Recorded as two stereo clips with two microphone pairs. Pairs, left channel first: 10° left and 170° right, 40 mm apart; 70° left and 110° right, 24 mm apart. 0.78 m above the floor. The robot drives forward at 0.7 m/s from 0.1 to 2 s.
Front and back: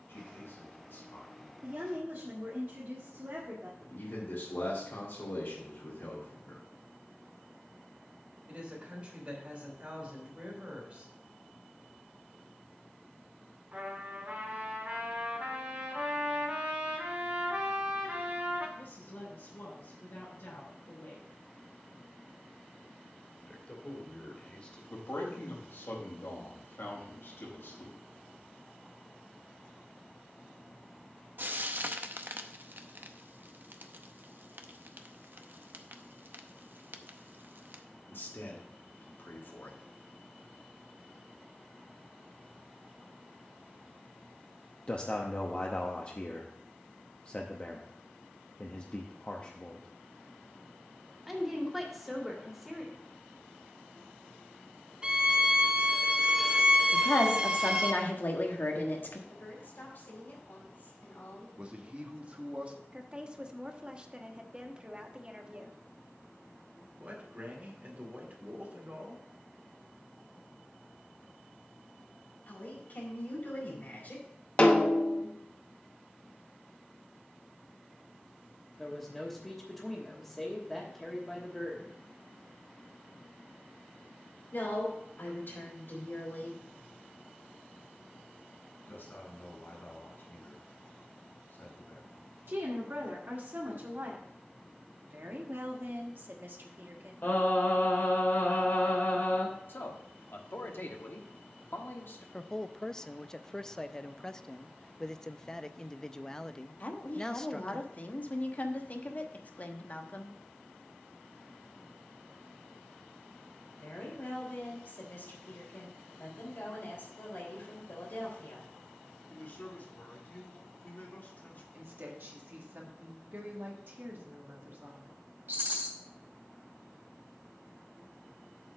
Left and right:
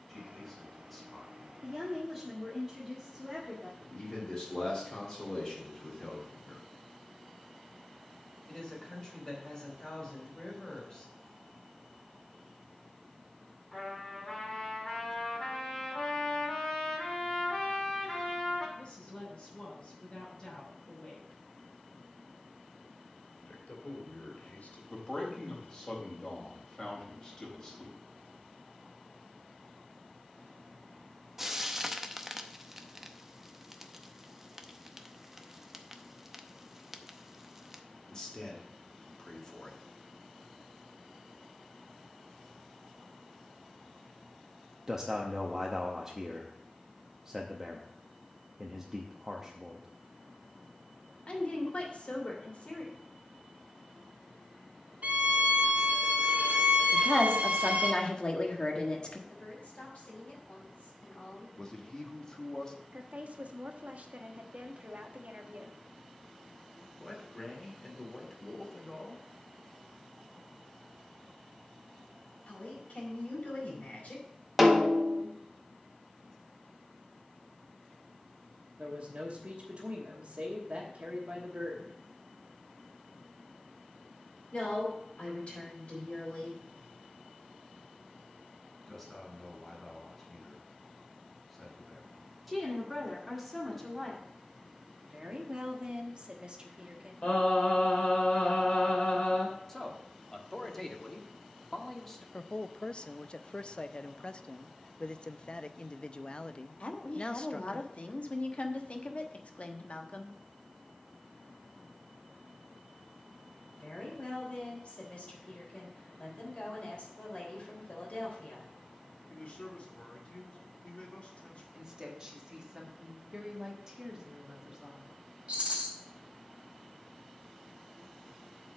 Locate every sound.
0.1 s a man speaking: 10° right, 3 m; by 1.5 s 15° right, 2 m
1.6 s a woman speaking: 160° left, 1.4 m; by 3.7 s 165° left, 1.6 m
3.8 s a man speaking: 20° left, 2.5 m
8.5 s a woman speaking: 135° left, 2.5 m
13.7 s a trumpet: 145° left, 2.5 m
18.8 s a woman speaking: 20° left, 3.5 m
23.4 s a man speaking: 75° left, 2.5 m
24.9 s a man speaking: 10° left, 4 m
31.4 s frying: 175° left, 0.6 m
38.1 s a man speaking: 15° left, 1.8 m
44.9 s a man speaking: 35° right, 0.8 m
51.3 s a woman speaking: 105° left, 2 m
55.0 s a violin: 100° right, 1.0 m
56.9 s a woman speaking: 30° left, 1.5 m
59.3 s a woman speaking: 45° left, 4 m
61.6 s a man speaking: 135° left, 1.1 m
62.9 s a woman speaking: 105° right, 1.1 m
67.0 s a man speaking: 145° left, 2.5 m
72.5 s a man speaking: 45° left, 3.5 m
74.6 s a snare drum: 20° right, 1.2 m
78.8 s a man speaking: 70° right, 1.2 m
84.5 s a woman speaking: 40° left, 4 m
88.9 s a man speaking: 10° right, 4 m
92.5 s a woman speaking: 165° left, 1.8 m
95.1 s a woman speaking: 155° right, 1.4 m
97.2 s singing: 35° left, 2.5 m
99.7 s a man speaking: straight ahead, 1.4 m
102.3 s a man speaking: 65° left, 0.5 m
106.8 s a woman speaking: 50° left, 1.0 m
113.8 s a woman speaking: 35° left, 3.5 m
119.3 s a man speaking: 45° left, 2.5 m
121.7 s a woman speaking: 170° right, 1.8 m
125.5 s a rattle: 150° right, 3 m